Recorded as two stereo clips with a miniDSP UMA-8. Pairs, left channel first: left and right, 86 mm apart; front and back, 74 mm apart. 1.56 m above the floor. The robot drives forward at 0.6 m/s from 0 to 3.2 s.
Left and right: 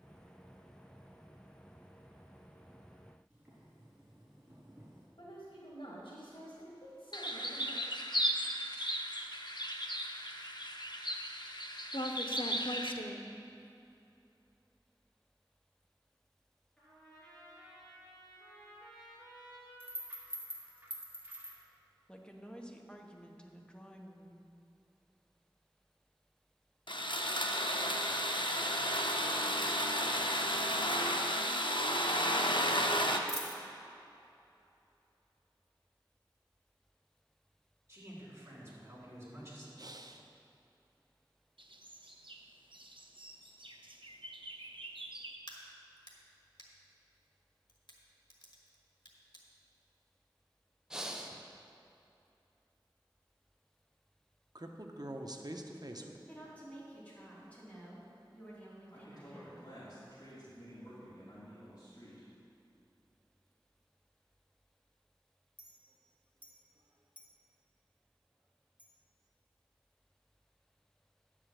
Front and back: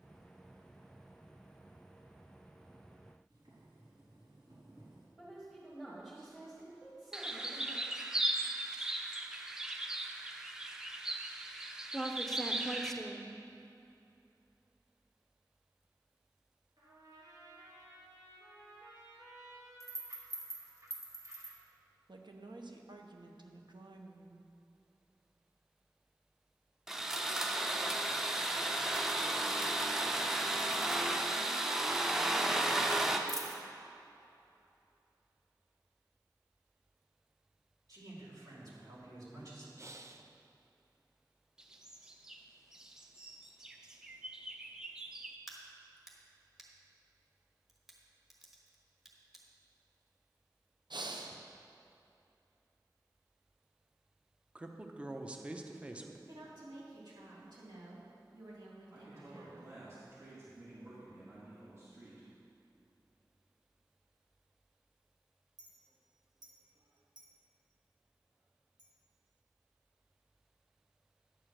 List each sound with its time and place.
3.3 s boiling: 165° right, 3.5 m
5.2 s a woman speaking: 90° left, 1.8 m
7.1 s a bird: 100° left, 0.6 m
11.9 s a woman speaking: 85° left, 0.7 m
16.8 s a trumpet: 175° left, 3.5 m
19.8 s a rattle: 150° right, 1.4 m
22.1 s a woman speaking: 170° left, 0.9 m
26.9 s sawing: 95° left, 0.6 m
33.3 s a dropped coin: 80° right, 1.3 m
37.9 s a man speaking: 150° right, 3 m
39.8 s breathing: 130° right, 0.5 m
41.6 s a bird: 100° right, 0.7 m
45.5 s a crack: 90° left, 1.3 m
50.9 s breathing: 170° right, 0.7 m
54.5 s a woman speaking: 110° right, 0.8 m
56.3 s a woman speaking: 165° left, 3 m
58.9 s a man speaking: 130° left, 2.5 m
65.6 s a clink: 160° right, 1.5 m